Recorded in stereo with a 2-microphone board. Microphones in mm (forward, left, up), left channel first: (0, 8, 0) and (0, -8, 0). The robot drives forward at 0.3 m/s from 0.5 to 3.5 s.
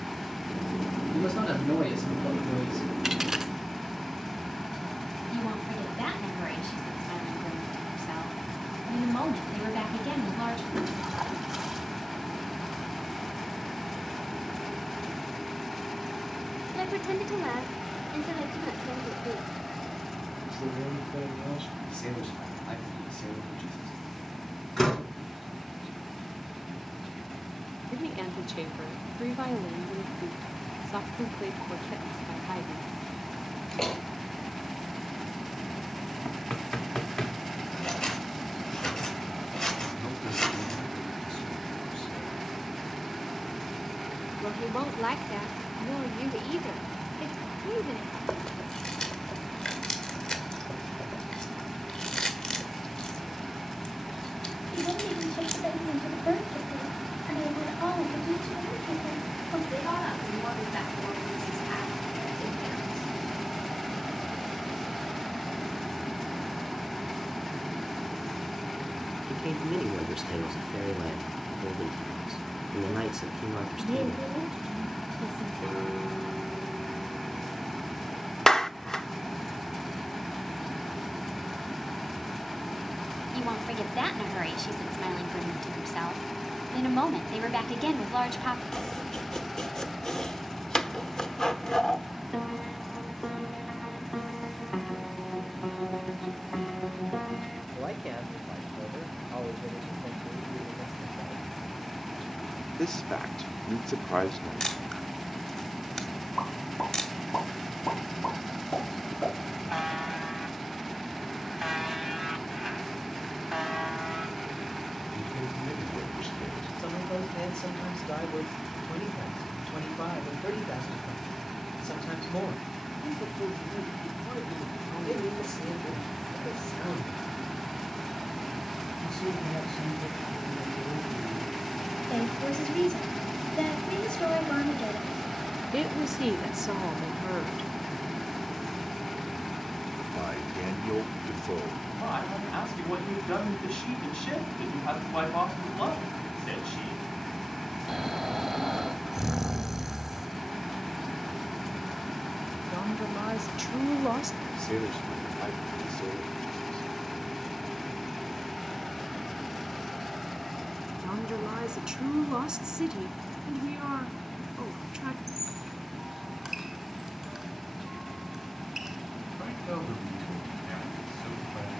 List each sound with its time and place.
1.1 s a man speaking: 50° left (ahead or behind), 8.5 m; by 2.9 s 55° left (ahead or behind), 8 m
3.0 s a dropped coin: 20° right (ahead or behind), 1.4 m; by 3.5 s 15° right (ahead or behind), 1.5 m
5.3 s a woman speaking: 55° left (ahead or behind), 4.5 m
10.7 s a toilet flushing: 10° right (ahead or behind), 1.2 m
16.8 s a woman speaking: 10° left (ahead or behind), 1.8 m
20.4 s a man speaking: 25° right (ahead or behind), 1.4 m
21.8 s a man speaking: 75° left (ahead or behind), 5 m
24.8 s a door slam: 25° left (ahead or behind), 3.5 m
27.9 s a woman speaking: 5° left (ahead or behind), 0.8 m
33.7 s a door slam: 30° left (ahead or behind), 6.5 m
36.2 s knocking: 40° left (ahead or behind), 1.3 m
37.7 s scissors: 50° left (ahead or behind), 6.5 m
39.8 s a man speaking: 60° left (ahead or behind), 5 m
44.4 s a woman speaking: 20° left (ahead or behind), 0.9 m
48.1 s chewing: 45° left (ahead or behind), 2 m
54.7 s a woman speaking: 70° left (ahead or behind), 2.5 m
59.7 s a woman speaking: 45° left (ahead or behind), 8.5 m
69.2 s a man speaking: 30° right (ahead or behind), 1.6 m
73.8 s a woman speaking: 30° right (ahead or behind), 1.9 m
75.6 s a piano: 65° left (ahead or behind), 8 m
78.5 s a clap: 30° left (ahead or behind), 0.6 m
83.3 s a woman speaking: 15° left (ahead or behind), 1.2 m
88.7 s chopping: 40° left (ahead or behind), 0.9 m
92.3 s a piano: 5° left (ahead or behind), 0.9 m
97.8 s a man speaking: 15° right (ahead or behind), 0.9 m
102.8 s a man speaking: 30° left (ahead or behind), 0.8 m
104.6 s a camera shutter: 45° left (ahead or behind), 2 m
106.4 s a pop: 80° left, 5 m
109.7 s a buzzer: centre (ahead or behind), 1.1 m
115.0 s a man speaking: 60° left (ahead or behind), 4 m
116.8 s a man speaking: 60° left (ahead or behind), 3.5 m
123.0 s a man speaking: 55° left (ahead or behind), 1.5 m
125.0 s a man speaking: 65° left (ahead or behind), 8.5 m
129.0 s a man speaking: 30° left (ahead or behind), 8 m
132.1 s a woman speaking: 70° left (ahead or behind), 3 m
135.7 s a woman speaking: 15° right (ahead or behind), 0.6 m
140.1 s a man speaking: 15° left (ahead or behind), 0.9 m
142.0 s a man speaking: 70° left (ahead or behind), 4.5 m
147.9 s snoring: 20° right (ahead or behind), 0.6 m
152.7 s a woman speaking: 10° right (ahead or behind), 0.7 m
154.4 s a man speaking: 40° left (ahead or behind), 0.9 m
161.0 s a woman speaking: 45° right (ahead or behind), 0.9 m
165.3 s a squeak: 10° right (ahead or behind), 1.8 m
169.4 s a man speaking: 55° left (ahead or behind), 5 m